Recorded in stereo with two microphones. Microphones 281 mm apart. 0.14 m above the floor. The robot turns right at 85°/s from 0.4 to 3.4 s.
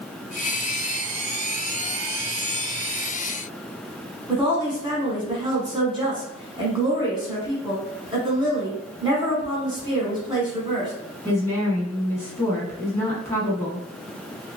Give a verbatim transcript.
With all these families beheld so just and glorious her people, that the lily never upon the spear was placed reversed. His marrying Miss Thorpe is not probable.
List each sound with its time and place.
4.3 s a woman speaking: 15° right (ahead or behind), 1.1 m
11.2 s a woman speaking: 10° left (ahead or behind), 1.1 m